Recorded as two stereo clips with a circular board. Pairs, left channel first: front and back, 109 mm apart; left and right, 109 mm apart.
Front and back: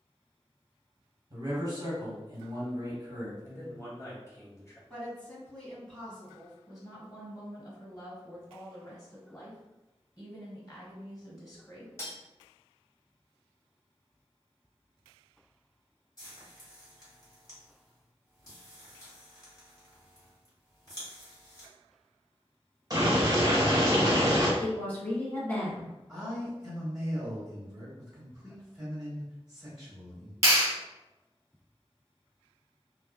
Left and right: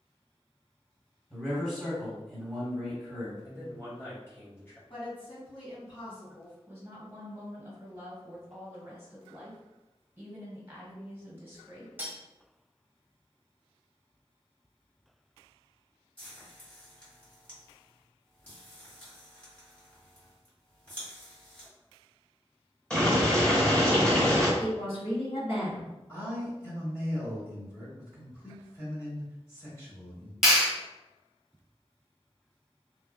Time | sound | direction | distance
1.3 | a man speaking | 175° left | 1.8 m
3.5 | a man speaking | 40° left | 1.1 m
4.9 | a woman speaking | 80° left | 1.6 m
6.7 | a woman speaking | 30° right | 1.2 m
12.0 | cutlery clinking | 35° right | 0.6 m
16.2 | frying | 20° left | 1.7 m
22.9 | boiling | 165° left | 1.0 m
24.6 | a woman speaking | 70° left | 1.9 m
26.1 | a man speaking | 110° left | 1.6 m
30.4 | a clap | 170° right | 1.0 m